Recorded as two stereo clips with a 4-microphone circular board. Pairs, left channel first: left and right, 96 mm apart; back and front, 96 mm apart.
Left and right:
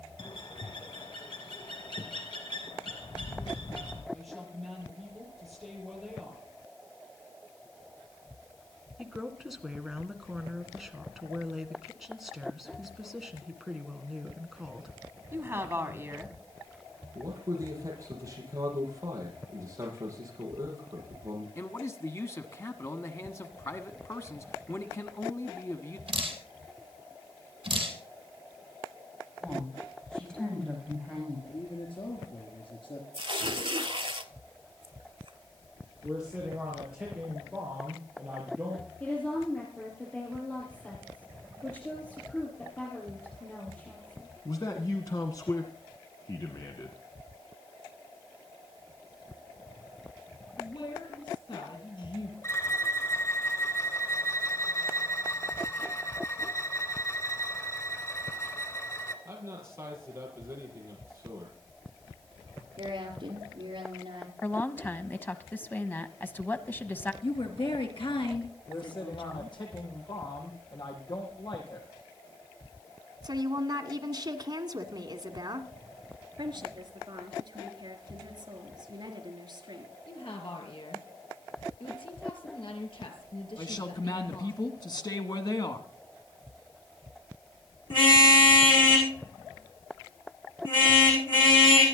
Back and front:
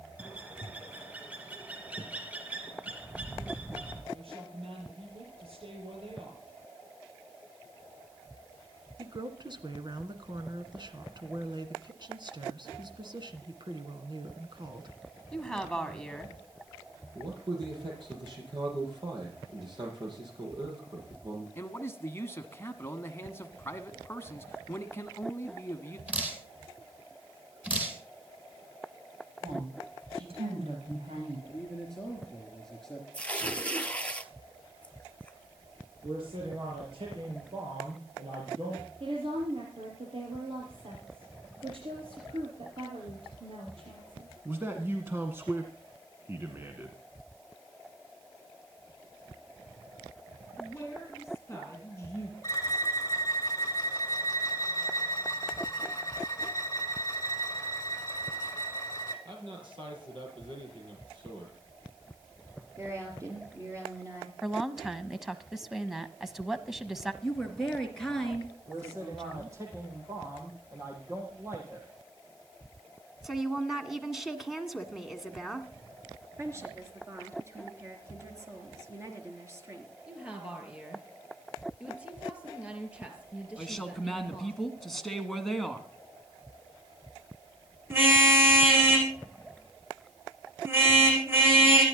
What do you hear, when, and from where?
0.2 s a bird: 75° left, 3 m
4.1 s a woman speaking: straight ahead, 5.5 m
9.0 s a woman speaking: 5° right, 2 m
15.3 s a woman speaking: 105° right, 1.7 m
17.1 s a man speaking: 35° right, 5.5 m
21.6 s a man speaking: 130° left, 1.3 m
26.1 s dripping: 75° right, 3.5 m
29.4 s a woman speaking: 10° left, 9 m
31.5 s a man speaking: 95° left, 3.5 m
33.1 s tearing paper: 105° right, 1.1 m
36.0 s a man speaking: 10° right, 5 m
39.0 s a woman speaking: 15° left, 5 m
44.5 s a man speaking: 60° left, 1.6 m
50.6 s a woman speaking: 115° left, 5.5 m
52.4 s a violin: 135° left, 2.0 m
59.2 s a man speaking: 25° right, 5 m
62.8 s a woman speaking: 60° right, 4.5 m
64.4 s a woman speaking: 85° left, 1.0 m
67.2 s a woman speaking: 95° left, 3 m
68.7 s a man speaking: 60° left, 6.5 m
73.2 s a woman speaking: 85° right, 1.8 m
76.4 s a woman speaking: 55° right, 3.5 m
80.1 s a woman speaking: 75° left, 4.5 m
83.6 s a woman speaking: 95° left, 2 m
87.9 s a car horn: 65° left, 6 m